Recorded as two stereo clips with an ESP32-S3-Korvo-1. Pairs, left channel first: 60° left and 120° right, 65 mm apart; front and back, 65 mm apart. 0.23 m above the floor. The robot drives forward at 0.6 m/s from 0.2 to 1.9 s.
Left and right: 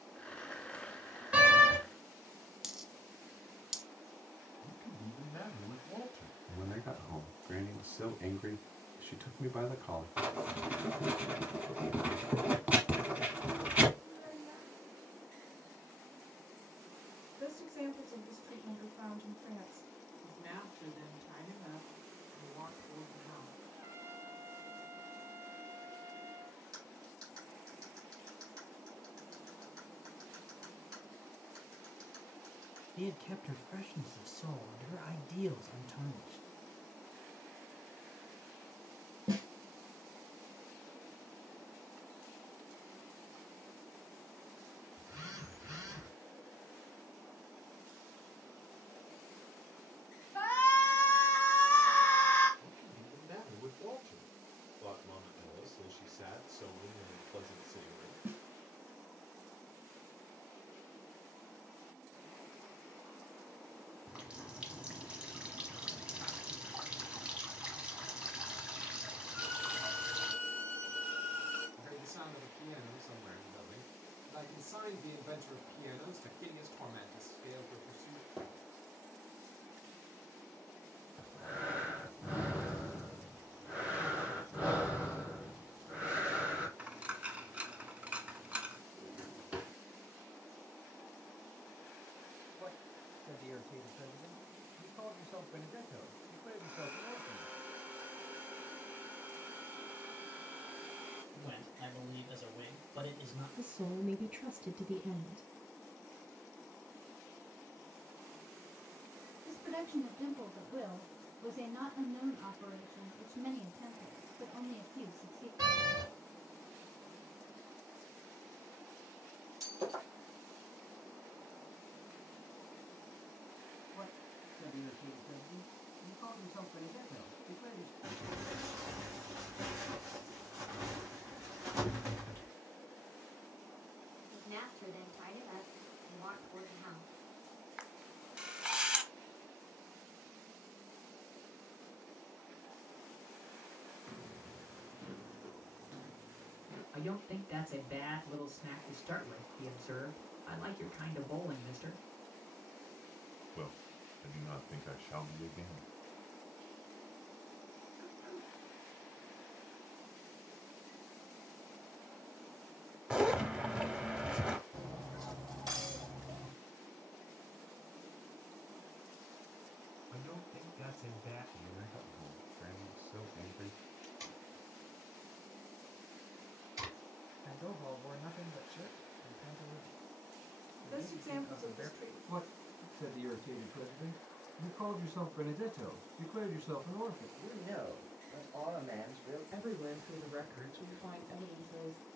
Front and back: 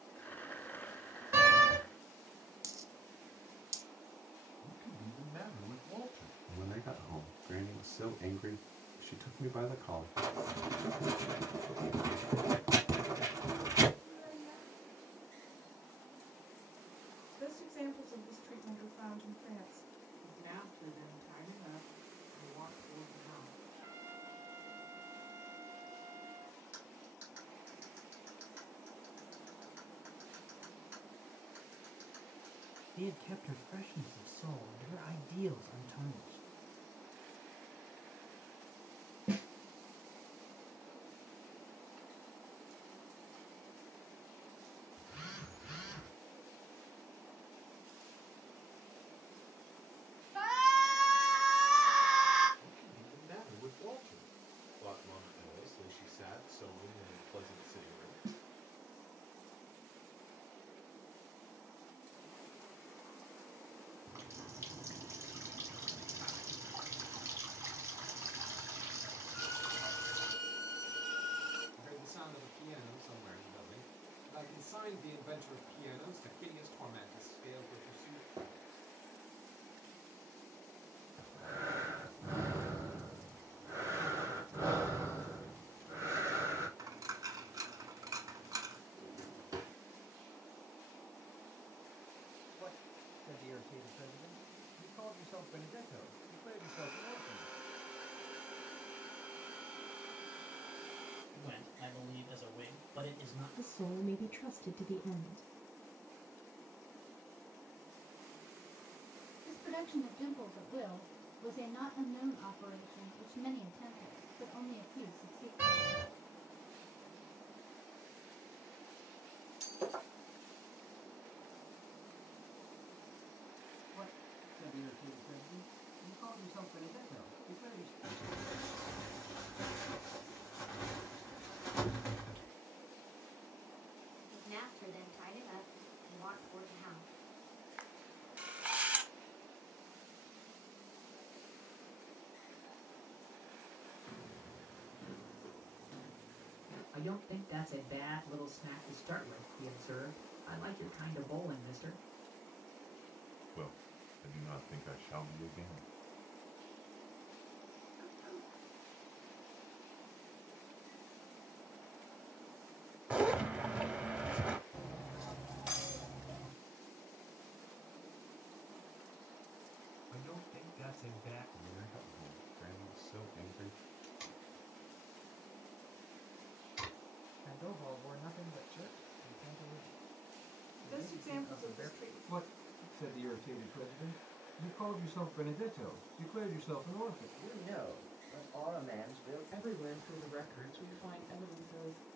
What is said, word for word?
When I got home, Granny was so angry, she took me by the collar. Best examples of this treatment are found in France. His master then tied him up and walked toward the house. He had kept her freshness of soul and her ideals untarnished. Sat sewing in a pleasant sitting room. I heard the sound of a piano somewhere in the building, and I consigned the inventor of pianos to hideous torment as his failed were pursued. Said the irritated president. You called yourself Benedetto. Declare yourself Walter. Went, I believe, as a wig, but it is not. The soul may be trusted to the end. This production of Dimples at Will was a not unknown operation which many attempted, but only a few succeeded. What? Said the irritated president. You called yourself Benedetto. Declare yourself. His master then tied him up and walked toward the house. I don't think that's a bad little snack to start with, he observed. I like your kind of bowling, mister. Well, I do not think I shall be again. I don't think that's a bad. When I got home, Granny was so angry. Sandoval wore nothing but shirt and pantaloons. Best examples of this treatment. What? Said the irritated president. You called yourself Benedetto. Declared yourself an orphan. You know, what are a man's real... Everywhere through the records we find evidences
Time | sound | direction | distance
1.3 | a door slam | straight behind | 0.9 m
2.6 | a dropped coin | 155° left | 0.6 m
4.6 | a man speaking | 140° left | 1.9 m
6.5 | a man speaking | 175° right | 1.3 m
10.2 | writing | 175° left | 1.0 m
14.0 | a child speaking | 140° right | 1.8 m
17.4 | a woman speaking | 85° right | 3.5 m
20.2 | a woman speaking | 165° left | 3 m
23.7 | a trumpet | 155° right | 0.9 m
26.7 | cutlery clinking | 120° right | 3 m
33.0 | a man speaking | 160° left | 1.2 m
39.3 | a snare drum | 110° right | 1.7 m
45.0 | a phone buzzing | 90° right | 4 m
50.4 | a shout | 105° left | 1.2 m
52.6 | a man speaking | 105° right | 3.5 m
58.2 | a snare drum | 175° right | 0.8 m
64.1 | a running tap | 170° left | 1.1 m
69.3 | a violin | 90° right | 1.5 m
71.8 | a man speaking | 130° right | 2 m
78.4 | a thud | 165° left | 2 m
81.2 | breathing | straight behind | 1.5 m
86.8 | a dropped coin | 170° left | 0.6 m
89.0 | a drawer | 170° left | 1.3 m
92.6 | a man speaking | 110° right | 0.9 m
96.6 | a blender | 140° right | 0.9 m
101.3 | a man speaking | 110° right | 4 m
103.6 | a woman speaking | 60° right | 1.8 m
109.5 | a woman speaking | 75° right | 2.5 m
115.6 | a door slam | 120° right | 3.5 m
119.6 | breaking glass | 100° right | 3.5 m
123.9 | a man speaking | 115° left | 2 m
128.0 | crumpling | 85° right | 3.5 m
134.3 | a woman speaking | 120° right | 2.5 m
137.8 | a camera shutter | 170° right | 0.6 m
144.1 | footsteps | 70° right | 1.6 m
146.9 | a man speaking | 175° right | 3 m
153.6 | a man speaking | 155° left | 1.0 m
158.0 | throat clearing | 105° right | 1.6 m
163.1 | a zipper | 165° right | 0.6 m
164.7 | cutlery clinking | 105° right | 4.5 m
170.1 | a man speaking | 75° right | 3 m
171.5 | a man speaking | 105° right | 1.0 m
174.0 | tape being pulled | 100° right | 4 m
177.4 | a man speaking | 40° right | 1.1 m
180.9 | a woman speaking | 115° right | 2.5 m
182.3 | a man speaking | 75° right | 1.9 m
187.4 | a man speaking | 95° right | 4 m
189.5 | a woman speaking | 75° right | 4 m